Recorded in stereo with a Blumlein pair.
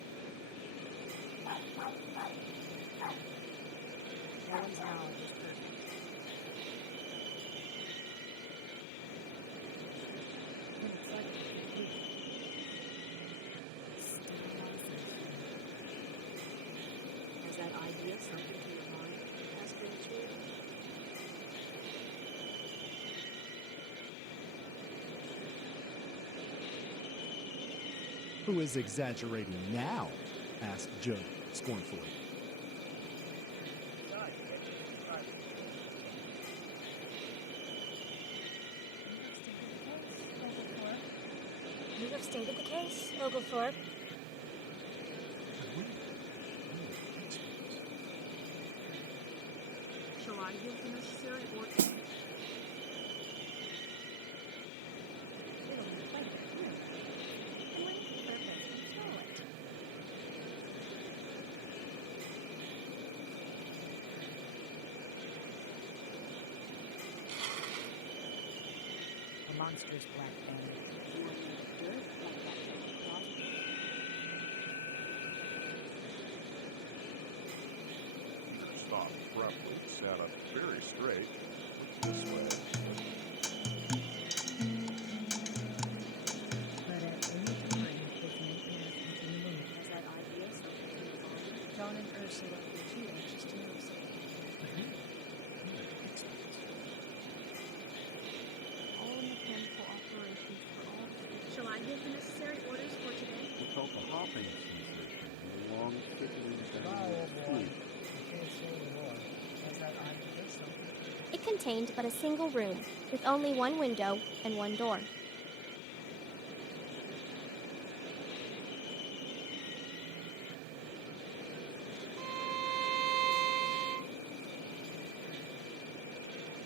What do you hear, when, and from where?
1.4 s a dog barking: 50° left; by 5.0 s 45° left
4.5 s a woman speaking: 55° left
10.8 s a man speaking: 65° right
14.0 s a woman speaking: 60° left
17.4 s a woman speaking: 45° right
28.5 s a man speaking: 5° left
34.0 s a man speaking: 60° right
39.0 s a woman speaking: 65° left
42.0 s a woman speaking: 10° right
45.6 s a man speaking: 50° right
50.2 s a woman speaking: 20° left
51.8 s a snare drum: 65° right
55.7 s a woman speaking: 65° right
67.2 s crushing: 45° right
69.5 s a man speaking: 65° left
71.0 s a woman speaking: 50° left
73.4 s an alarm: 60° left
78.5 s a man speaking: 65° right
82.0 s a guitar: 5° left
86.9 s a woman speaking: 50° left
89.7 s a woman speaking: 55° left
91.7 s a woman speaking: 10° right
94.6 s a man speaking: 55° left
99.0 s a woman speaking: 55° right
101.5 s a woman speaking: 30° right
103.6 s a man speaking: 55° left
106.8 s a man speaking: 45° left
109.6 s a woman speaking: 55° left
111.3 s a woman speaking: 5° right
122.2 s a violin: 40° right